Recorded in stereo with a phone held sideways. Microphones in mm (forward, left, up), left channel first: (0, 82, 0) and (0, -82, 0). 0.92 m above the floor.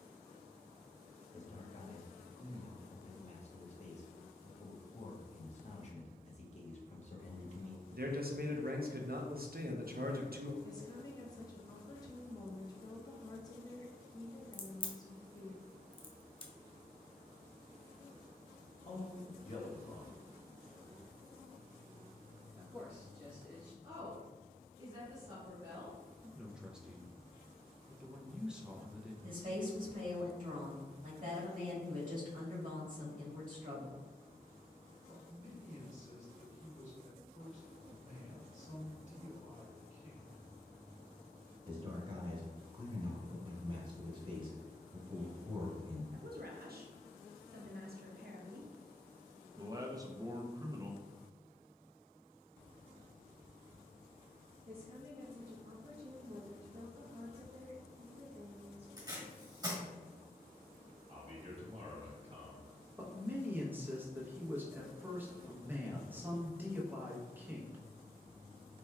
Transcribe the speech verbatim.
Their decimated ranks could not withstand the charge of two. His coming at such an opportune moment filled the hearts of their evil enemies with fear. Oh, Jellicon. Of course, Justich. Oh, is that the supper bell? No, trustee. But the one you saw that didn't. His face was pale and drawn, like that of a man who had just undergone some inward struggle. His dark eyes glaring off the mask of his face were full of horror. That was rash of the master of Harrowby. The lad is a born criminal. His coming at such an opportune moment filled the hearts of their enemies. I'll be here tomorrow at Tom. But many insist that he was at first a man, some deified king.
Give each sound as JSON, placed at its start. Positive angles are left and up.
{"t": 1.3, "sound": "a man speaking", "side_deg": 45, "distance_m": 0.9}
{"t": 7.9, "sound": "a man speaking", "side_deg": -70, "distance_m": 0.6}
{"t": 10.6, "sound": "a woman speaking", "side_deg": 25, "distance_m": 0.8}
{"t": 14.5, "sound": "a crack", "side_deg": 30, "distance_m": 0.5}
{"t": 18.8, "sound": "a man speaking", "side_deg": 45, "distance_m": 1.0}
{"t": 22.5, "sound": "a man speaking", "side_deg": 0, "distance_m": 1.9}
{"t": 23.8, "sound": "a woman speaking", "side_deg": -25, "distance_m": 1.8}
{"t": 26.2, "sound": "a man speaking", "side_deg": -5, "distance_m": 0.5}
{"t": 29.2, "sound": "a woman speaking", "side_deg": -55, "distance_m": 1.7}
{"t": 35.1, "sound": "a man speaking", "side_deg": 45, "distance_m": 1.5}
{"t": 41.7, "sound": "a man speaking", "side_deg": -30, "distance_m": 1.3}
{"t": 46.1, "sound": "a woman speaking", "side_deg": -70, "distance_m": 0.9}
{"t": 49.6, "sound": "a man speaking", "side_deg": -25, "distance_m": 0.6}
{"t": 54.7, "sound": "a woman speaking", "side_deg": -35, "distance_m": 0.8}
{"t": 59.0, "sound": "tape being pulled", "side_deg": -25, "distance_m": 1.5}
{"t": 61.1, "sound": "a man speaking", "side_deg": -35, "distance_m": 1.5}
{"t": 63.0, "sound": "a man speaking", "side_deg": -10, "distance_m": 0.8}